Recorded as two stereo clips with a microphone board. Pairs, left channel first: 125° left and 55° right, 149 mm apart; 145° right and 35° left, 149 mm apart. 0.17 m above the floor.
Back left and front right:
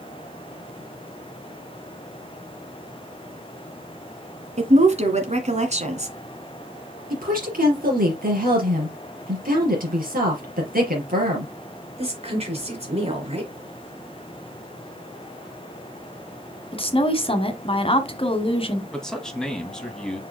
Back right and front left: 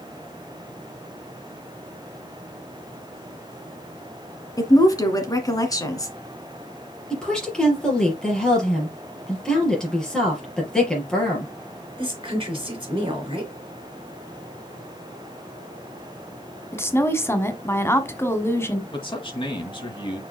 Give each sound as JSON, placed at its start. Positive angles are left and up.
{"t": 4.6, "sound": "a woman speaking", "azimuth_deg": -85, "distance_m": 1.9}
{"t": 7.1, "sound": "a woman speaking", "azimuth_deg": -60, "distance_m": 4.0}
{"t": 12.0, "sound": "a woman speaking", "azimuth_deg": -15, "distance_m": 3.5}
{"t": 16.7, "sound": "a woman speaking", "azimuth_deg": 150, "distance_m": 1.4}
{"t": 18.9, "sound": "a man speaking", "azimuth_deg": -155, "distance_m": 1.8}